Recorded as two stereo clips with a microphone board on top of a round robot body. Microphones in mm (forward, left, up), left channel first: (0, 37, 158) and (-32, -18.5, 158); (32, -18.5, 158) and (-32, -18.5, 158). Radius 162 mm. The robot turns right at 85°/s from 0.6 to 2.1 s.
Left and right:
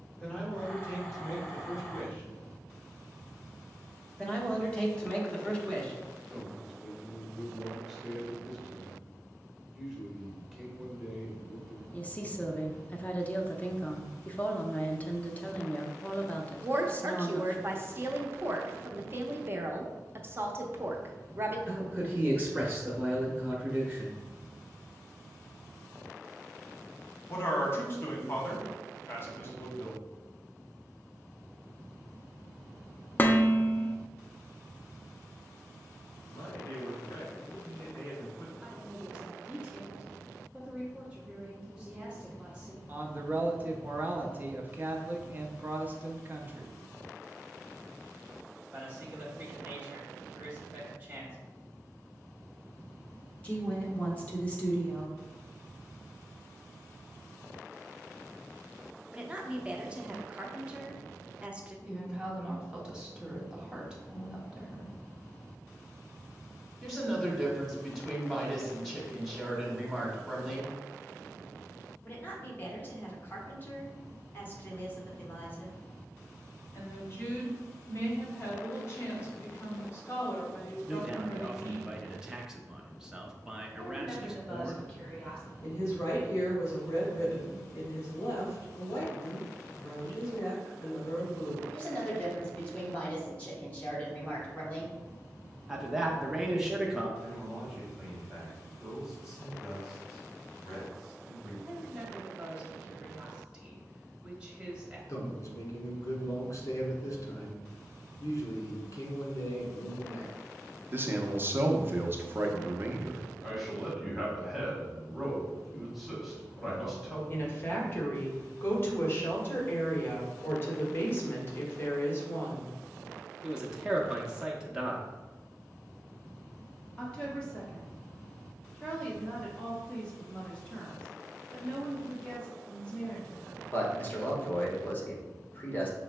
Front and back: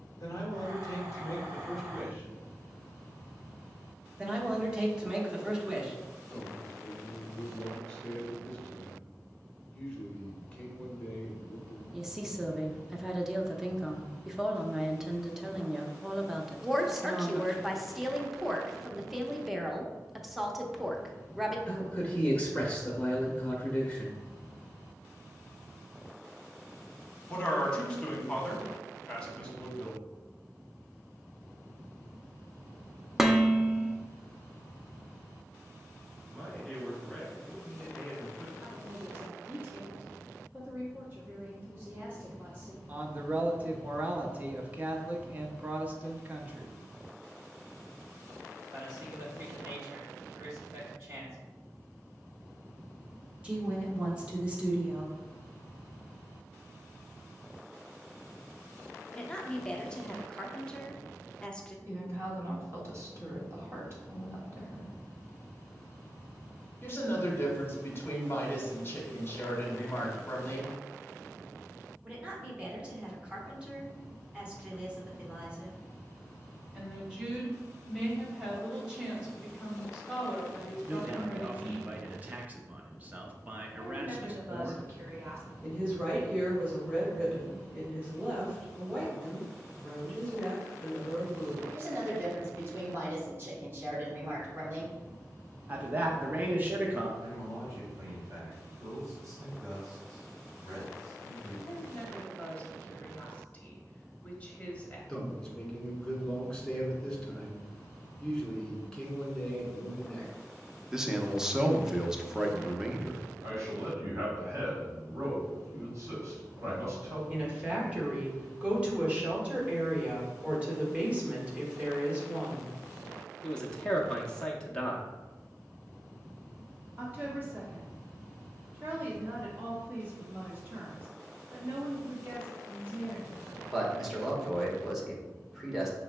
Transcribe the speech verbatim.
Then I will undertake to make the first wish. Then I will undertake to make the first wish. Oh, would you like to stay at this time? Usually you came one day and looked at... You see, Sylvie, I've had a deal to think on. Before long, I intended telling you all about it. Warts are cured by stealing pork from the family barrel of salted pork, rubbing... How could he express the violent contradiction? What are our troops doing, Father? Asked Miss Woodville. My, they were correct. They had been put but the reports are very enthusiastic last week. On the relative morality of Catholic and Protestant countries. By a singular freak of nature, the greatest effect of chance. G went at once to the studio. Would it not be better to have a carpenter? Asked even Palgamon felt a stir at the heart coming up to her. There's another difference between Midas and chicken, Sheridan remarked firmly. Would it not be better to have a carpenter? Asked Elizabeth Eliza. And though Jude may have had little chance of becoming a scholar when he was no doubt he often invited attacks upon himself by Erasmus born. In his right ear was a red ribbon, in his left a white one, around his neck another of blue. There's another difference between Midas and chicken, Sheridan remarked firmly. After that, the rain is sure to come. Etymologically, in fact, ghosts and gusts, breaths and breezes. And remember the buzz of curiosity, which his... Duncan's making a good long stay of it this time. Usually he came one day and went the next. This animal seldom fails to frighten the remainder. I shall let you have the head and the rope if you insist, but I must tell you. In a factory, go to a shelter area or to the basement if there is one. It was a terrifying sight to die. October second. Charlie is not at all pleased with Mother's terms, but no one could guess it from his manner to her. But Mister Lovejoy was a predestined.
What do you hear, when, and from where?
0.2 s a man speaking: 10° right, 1.6 m; by 2.3 s 115° left, 1.6 m
4.2 s a man speaking: 115° left, 1.3 m
6.3 s a man speaking: 50° right, 1.5 m
11.9 s a woman speaking: 105° left, 0.8 m
16.6 s a woman speaking: 95° right, 0.9 m
21.7 s a man speaking: 60° right, 1.0 m
27.3 s a man speaking: 65° left, 1.4 m
33.2 s dishes clattering: 100° left, 0.6 m
36.2 s a man speaking: 90° left, 1.8 m
38.6 s a woman speaking: straight behind, 1.4 m
42.9 s a man speaking: 145° right, 0.9 m
48.7 s a man speaking: 175° right, 1.7 m
53.4 s a woman speaking: 120° left, 1.5 m
59.1 s a woman speaking: 60° right, 0.9 m
61.9 s a woman speaking: 170° left, 1.7 m
66.8 s a woman speaking: 25° right, 1.2 m
72.0 s a woman speaking: 110° left, 1.5 m
76.7 s a woman speaking: 100° left, 2.0 m
80.9 s a man speaking: 175° left, 0.8 m
83.8 s a woman speaking: 130° left, 2 m
85.6 s a woman speaking: 105° left, 2 m
91.7 s a woman speaking: 130° left, 1.8 m
95.7 s a man speaking: 165° left, 0.8 m
97.2 s a man speaking: 145° left, 2.0 m
101.6 s a woman speaking: 55° right, 1.3 m
105.1 s a man speaking: 80° left, 1.5 m
110.9 s a man speaking: 105° right, 0.8 m
113.4 s a man speaking: 155° left, 1.8 m
117.3 s a woman speaking: 115° left, 1.5 m
123.4 s a man speaking: 60° right, 0.8 m
127.0 s a woman speaking: 130° left, 1.6 m
133.7 s a man speaking: 100° left, 1.3 m